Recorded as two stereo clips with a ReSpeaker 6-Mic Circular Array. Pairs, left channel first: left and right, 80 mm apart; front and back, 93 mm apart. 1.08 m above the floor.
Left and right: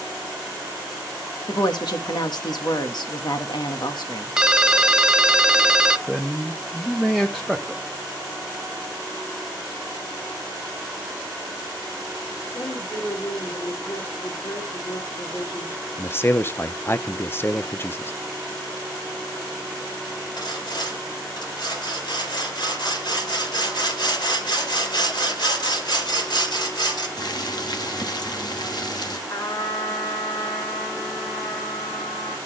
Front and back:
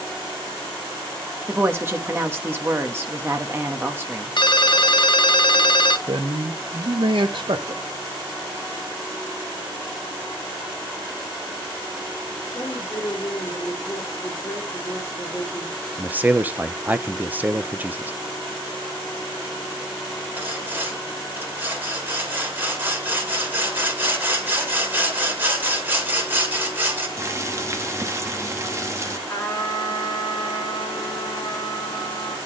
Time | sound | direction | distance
1.5 | a woman speaking | 115° left | 1.4 m
4.4 | a ringtone | 10° right | 0.7 m
6.1 | a man speaking | 175° left | 0.9 m
12.5 | a woman speaking | 75° left | 3.5 m
16.0 | a man speaking | 125° left | 0.6 m
20.4 | sawing | 110° left | 2 m
27.2 | boiling | 120° left | 1.0 m
29.3 | a trumpet | 60° left | 5.5 m